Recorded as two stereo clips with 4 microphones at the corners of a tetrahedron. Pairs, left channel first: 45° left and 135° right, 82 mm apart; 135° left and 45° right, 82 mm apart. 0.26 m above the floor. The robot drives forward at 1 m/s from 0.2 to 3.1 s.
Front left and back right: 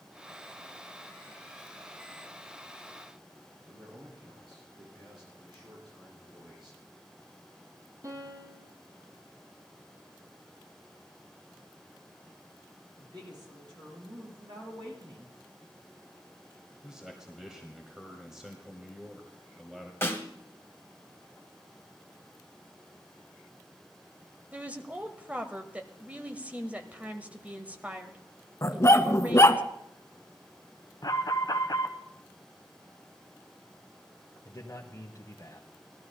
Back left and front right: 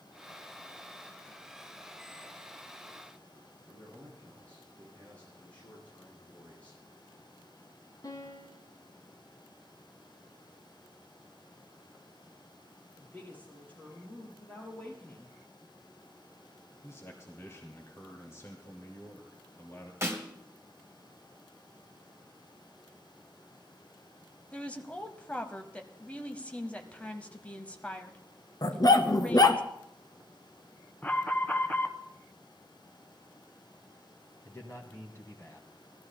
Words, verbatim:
Biggest of the term moved without awakening. This exhibition occurred in central New York. A lot of there is an old proverb that really seems at times to be inspired. I did not mean to be bad.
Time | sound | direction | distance
3.7 | a man speaking | 155° right | 9 m
8.0 | a piano | 175° left | 2 m
13.0 | a woman speaking | 160° right | 5.5 m
16.8 | a man speaking | 145° left | 1.7 m
20.0 | a snare drum | 5° right | 1.9 m
24.5 | a woman speaking | straight behind | 1.1 m
28.6 | a dog barking | 100° left | 0.8 m
31.0 | an alarm | 70° left | 1.0 m
34.5 | a man speaking | 90° left | 1.4 m